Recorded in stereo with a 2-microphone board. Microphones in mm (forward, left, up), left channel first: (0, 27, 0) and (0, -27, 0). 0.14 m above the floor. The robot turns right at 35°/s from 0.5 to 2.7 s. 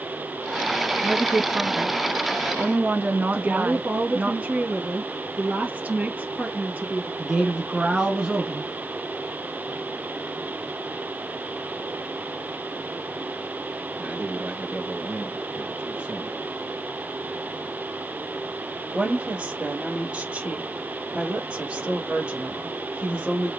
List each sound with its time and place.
1.0 s a woman speaking: 140° right, 1.1 m; by 4.3 s 80° right, 1.1 m
3.3 s a woman speaking: 25° right (ahead or behind), 3 m
7.2 s a man speaking: 15° right (ahead or behind), 1.4 m
14.0 s a man speaking: 25° right (ahead or behind), 3 m
18.9 s a woman speaking: 20° right (ahead or behind), 3 m